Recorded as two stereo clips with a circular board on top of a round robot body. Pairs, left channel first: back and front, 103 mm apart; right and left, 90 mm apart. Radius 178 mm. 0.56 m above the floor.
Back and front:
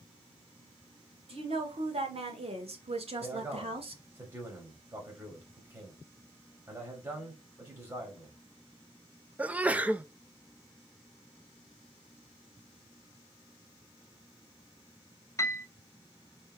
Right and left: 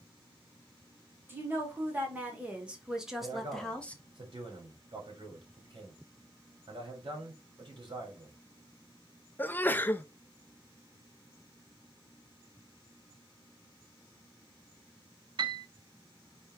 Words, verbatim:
Do you know who that man is who has just left the house? Said Duinham, Doctor Druid, the king. And I have done what you desired me.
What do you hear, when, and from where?
1.3 s a woman speaking: 25° left, 2.5 m; by 4.0 s 20° right, 1.1 m
3.2 s a man speaking: 60° left, 2.5 m
9.4 s a sneeze: 60° right, 0.6 m
15.4 s a piano: 120° left, 0.6 m